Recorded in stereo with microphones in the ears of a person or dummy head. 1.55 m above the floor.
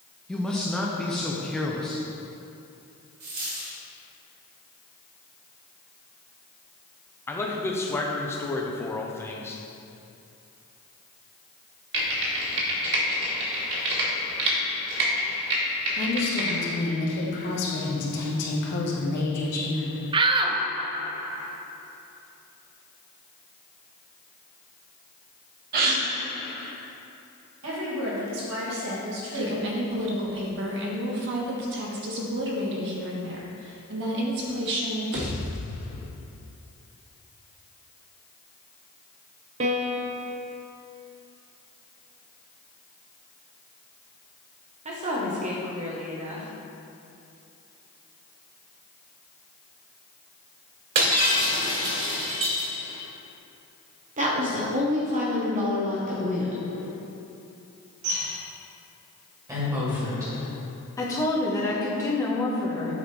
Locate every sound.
0.3 s a man speaking: 5° left (ahead or behind), 0.6 m
3.2 s a dropped coin: 40° right (ahead or behind), 1.6 m
7.3 s a man speaking: 15° left (ahead or behind), 0.8 m
11.9 s typing on a keyboard: 65° right (ahead or behind), 1.6 m
16.0 s a woman speaking: 55° left (ahead or behind), 1.4 m
20.1 s a shout: 30° right (ahead or behind), 0.7 m
25.7 s a gasp: 50° right (ahead or behind), 1.2 m
27.6 s a woman speaking: 80° right, 2.0 m
29.3 s a woman speaking: 65° right (ahead or behind), 1.3 m
35.1 s a pop: 70° right (ahead or behind), 1.7 m
39.6 s a piano: 25° right (ahead or behind), 0.5 m
44.9 s a woman speaking: 35° right (ahead or behind), 1.3 m
51.0 s breaking glass: 50° right (ahead or behind), 1.9 m
54.2 s a woman speaking: 40° right (ahead or behind), 1.4 m
58.0 s a bird: 60° right (ahead or behind), 1.5 m
59.5 s a woman speaking: 15° right (ahead or behind), 2.5 m
61.0 s a woman speaking: 15° left (ahead or behind), 1.3 m